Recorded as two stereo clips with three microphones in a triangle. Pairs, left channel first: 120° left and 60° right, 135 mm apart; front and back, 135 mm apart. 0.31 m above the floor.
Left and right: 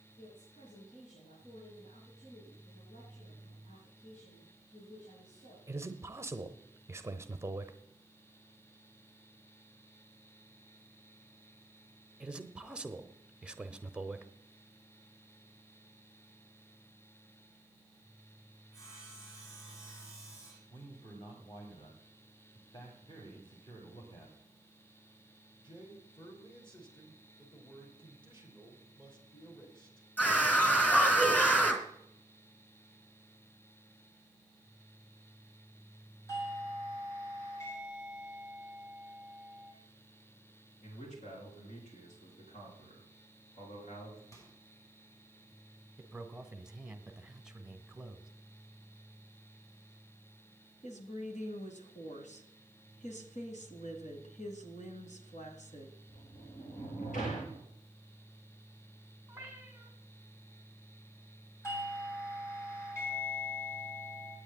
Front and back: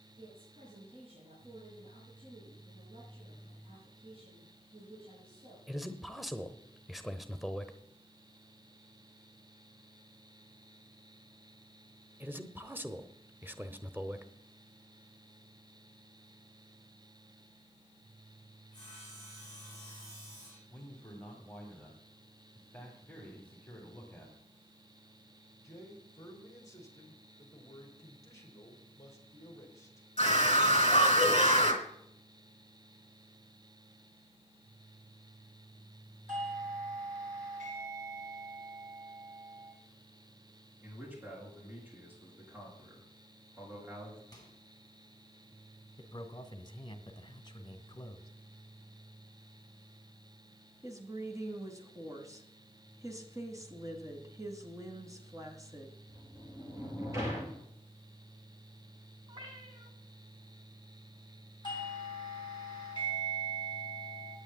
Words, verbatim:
Its presentation afforded an opportunity for the lecture application with which I was so... It isn't possible, exclaimed Smithelwick. It isn't possible, exclaimed Smithelwick. Wings were not wide enough. In fact, very insecure to look at. Jay firmly insisted that the word conditional must be erased. In which battle Demetrius was the conqueror, although out of... It broke off in his hand, but the hatch remained closed. His breathing was hoarse, his face livid, his limbs flaccid.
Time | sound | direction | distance
0.2 | a woman speaking | 140° left | 5.5 m
5.7 | a man speaking | 95° right | 0.9 m
12.2 | a man speaking | 130° right | 0.9 m
18.7 | sawing | 60° left | 7.5 m
20.7 | a man speaking | 75° left | 2 m
25.6 | a man speaking | 65° left | 4 m
30.2 | a scream | 40° left | 3 m
36.3 | a doorbell | 175° right | 6 m
40.8 | a man speaking | 105° left | 5.5 m
44.3 | a microwave | 60° left | 2.5 m
46.0 | a man speaking | 20° left | 1.4 m
50.8 | a woman speaking | 120° left | 2 m
56.1 | a sliding door | 115° left | 4.5 m
59.3 | a cat meowing | 135° right | 4.5 m
61.6 | a doorbell | 55° left | 4 m